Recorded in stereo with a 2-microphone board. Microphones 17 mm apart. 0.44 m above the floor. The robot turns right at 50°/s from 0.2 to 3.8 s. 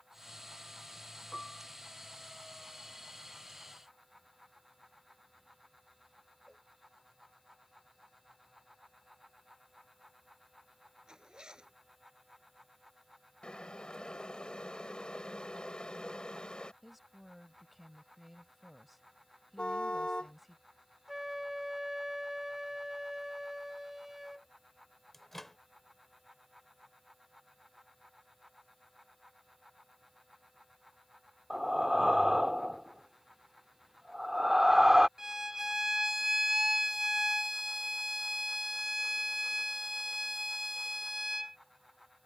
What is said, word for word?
His word became the creative force. He knew those things he...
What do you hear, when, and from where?
1.3 s a piano: 10° left (ahead or behind); by 1.6 s 25° left (ahead or behind)
6.5 s a cowbell: 20° left (ahead or behind)
11.1 s a zipper: 45° right (ahead or behind)
13.4 s boiling: 60° left (ahead or behind)
16.8 s a woman speaking: 5° right (ahead or behind)
19.6 s a car horn: 60° left (ahead or behind)
21.1 s a flute: 15° right (ahead or behind)
25.1 s a microwave: 10° left (ahead or behind)
31.5 s breathing: 15° right (ahead or behind)
35.2 s a violin: 20° right (ahead or behind)